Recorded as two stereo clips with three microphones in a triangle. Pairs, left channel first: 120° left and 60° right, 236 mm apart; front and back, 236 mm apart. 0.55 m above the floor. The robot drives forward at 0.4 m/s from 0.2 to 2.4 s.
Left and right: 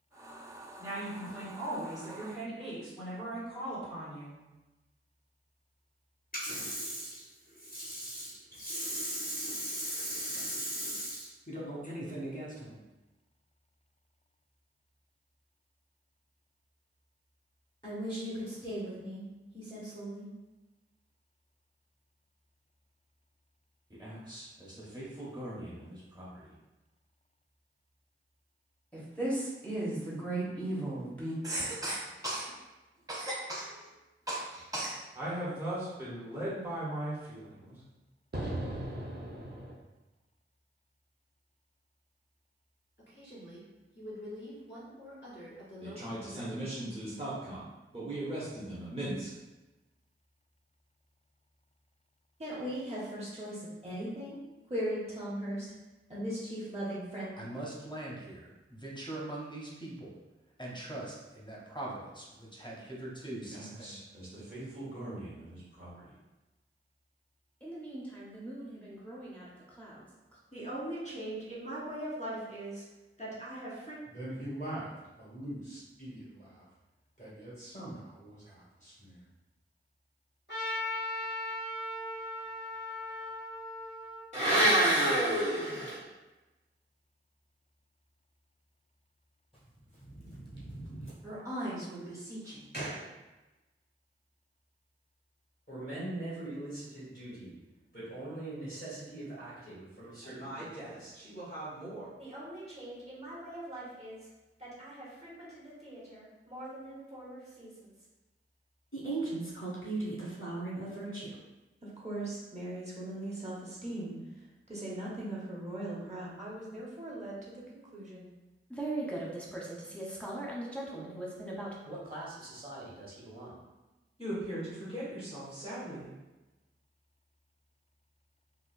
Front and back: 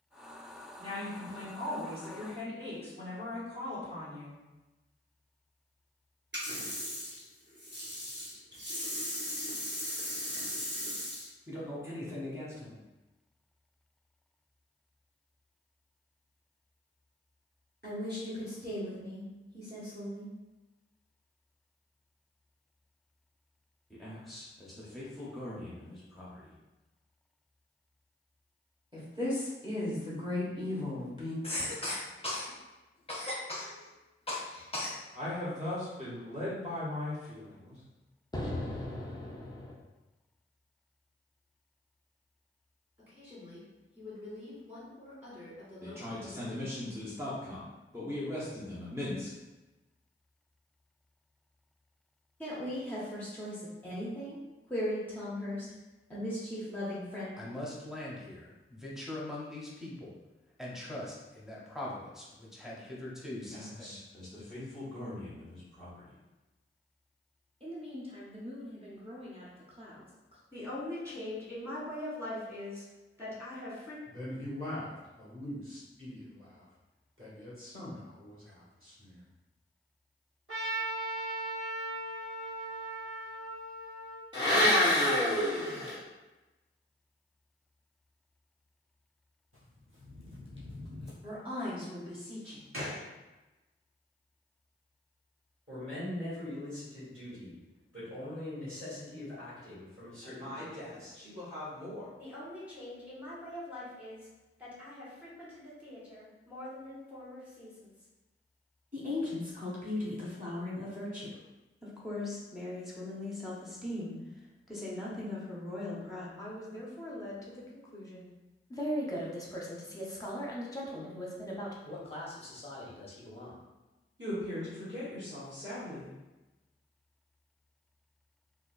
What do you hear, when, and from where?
0.8 s a woman speaking: 130° right, 1.4 m; by 4.4 s 150° right, 1.7 m
6.3 s a running tap: 160° left, 0.8 m
11.5 s a man speaking: 115° left, 0.9 m
17.8 s a woman speaking: straight behind, 1.2 m
23.9 s a man speaking: 90° right, 0.8 m
28.9 s a woman speaking: 165° right, 1.2 m
31.4 s a cough: 5° right, 0.6 m
35.1 s a man speaking: 135° right, 1.2 m
38.3 s an explosion: 70° right, 0.5 m
43.0 s a woman speaking: 130° left, 1.7 m
45.8 s a man speaking: 105° right, 0.9 m
52.4 s a woman speaking: 75° right, 0.8 m
57.4 s a man speaking: 95° left, 0.6 m
63.4 s a man speaking: 90° right, 1.3 m
67.6 s a woman speaking: 165° right, 0.7 m
70.5 s a woman speaking: 115° left, 1.2 m
74.1 s a man speaking: 170° left, 1.5 m
80.5 s a trumpet: 155° left, 1.6 m
84.3 s a blender: 110° right, 1.5 m
89.5 s footsteps: straight behind, 1.1 m; by 91.1 s 140° left, 1.3 m
91.2 s a woman speaking: 130° right, 1.1 m
92.7 s a gunshot: 160° left, 0.9 m
95.7 s a man speaking: 165° left, 1.9 m
100.2 s a woman speaking: 150° left, 1.8 m
102.2 s a woman speaking: 100° right, 1.4 m
108.9 s a woman speaking: 130° left, 1.3 m
111.8 s a woman speaking: 95° right, 0.8 m
116.4 s a woman speaking: 65° right, 0.7 m
118.7 s a woman speaking: 45° left, 0.6 m
121.8 s a man speaking: 50° right, 0.8 m
124.2 s a woman speaking: 175° left, 1.2 m